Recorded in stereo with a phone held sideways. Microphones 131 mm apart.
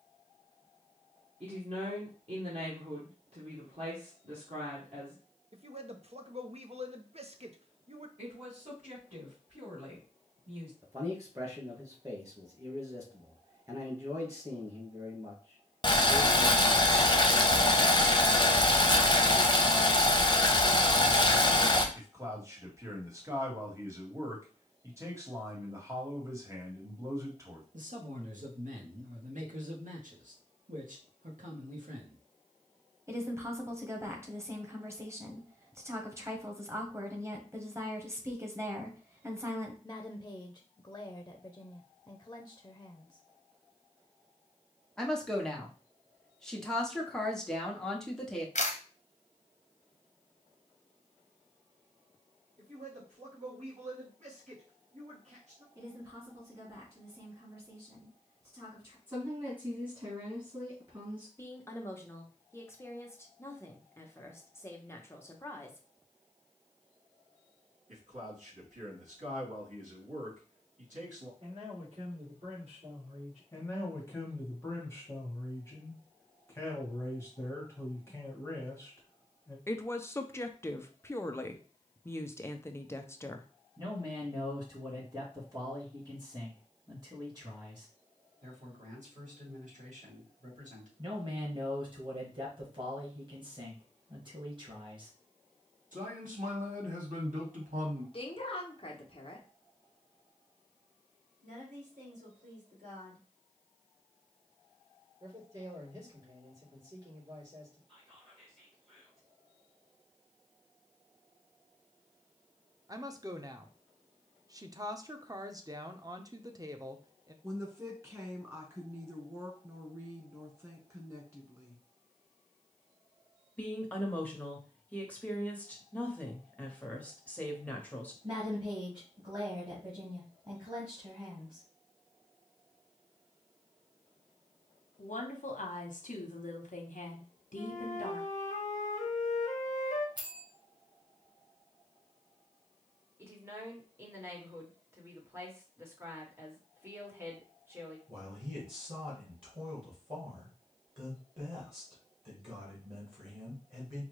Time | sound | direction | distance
1.4 | a woman speaking | 55° right (ahead or behind) | 1.2 m
5.5 | a man speaking | 50° right (ahead or behind) | 0.7 m
8.2 | a woman speaking | 70° right (ahead or behind) | 3 m
10.8 | a man speaking | 30° right (ahead or behind) | 2 m
15.8 | boiling | 35° left (ahead or behind) | 0.7 m
21.9 | a man speaking | 20° right (ahead or behind) | 1.4 m
27.7 | a man speaking | 85° right | 1.0 m
33.1 | a woman speaking | 20° right (ahead or behind) | 1.0 m
39.8 | a woman speaking | 25° left (ahead or behind) | 0.5 m
45.0 | a woman speaking | 5° left (ahead or behind) | 1.0 m
48.5 | a camera shutter | 65° left (ahead or behind) | 0.8 m
52.6 | a man speaking | 65° right (ahead or behind) | 1.7 m
55.8 | a woman speaking | 35° right (ahead or behind) | 2 m
59.1 | a woman speaking | 35° right (ahead or behind) | 2 m
61.4 | a woman speaking | 20° left (ahead or behind) | 0.9 m
67.9 | a man speaking | 70° right (ahead or behind) | 3 m
71.4 | a man speaking | 65° right (ahead or behind) | 2.5 m
73.5 | a man speaking | 20° left (ahead or behind) | 1.2 m
79.7 | a woman speaking | 20° left (ahead or behind) | 0.6 m
83.8 | a man speaking | 25° right (ahead or behind) | 1.0 m
88.4 | a man speaking | 70° right (ahead or behind) | 3 m
91.0 | a man speaking | 40° right (ahead or behind) | 1.7 m
95.9 | a man speaking | 85° right | 2.0 m
98.1 | a woman speaking | 45° left (ahead or behind) | 0.9 m
101.4 | a woman speaking | 70° right (ahead or behind) | 2 m
105.2 | a man speaking | 40° right (ahead or behind) | 3 m
107.9 | whispering | 45° right (ahead or behind) | 1.5 m
112.9 | a woman speaking | 30° right (ahead or behind) | 0.6 m
117.4 | a woman speaking | 20° right (ahead or behind) | 1.4 m
123.6 | a woman speaking | 10° left (ahead or behind) | 1.2 m
128.2 | a woman speaking | 35° right (ahead or behind) | 1.7 m
135.0 | a woman speaking | 75° left (ahead or behind) | 0.9 m
137.6 | a flute | 65° left (ahead or behind) | 0.9 m
140.2 | a bell | 35° right (ahead or behind) | 2 m
143.2 | a woman speaking | 20° right (ahead or behind) | 1.3 m
148.1 | a man speaking | 45° right (ahead or behind) | 1.7 m